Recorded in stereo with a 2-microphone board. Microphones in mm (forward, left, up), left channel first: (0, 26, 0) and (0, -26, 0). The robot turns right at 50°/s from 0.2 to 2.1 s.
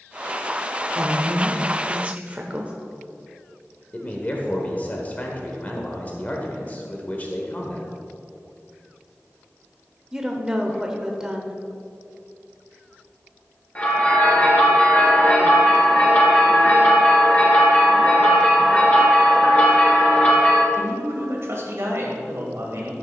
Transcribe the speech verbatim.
Anything convincing, Freckles? It may therefore be satisfactory to analyze the arguments with which they come there. You don't know what you have done. Can you prove a trusty guide, little Buffy?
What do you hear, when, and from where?
0.9 s a woman speaking: 15° right (ahead or behind), 0.9 m; by 2.7 s 25° right (ahead or behind), 0.9 m
3.9 s a man speaking: 30° left (ahead or behind), 1.1 m
10.1 s a woman speaking: 15° right (ahead or behind), 1.0 m
13.8 s a bell: 25° left (ahead or behind), 1.6 m
20.7 s a man speaking: 55° right (ahead or behind), 2 m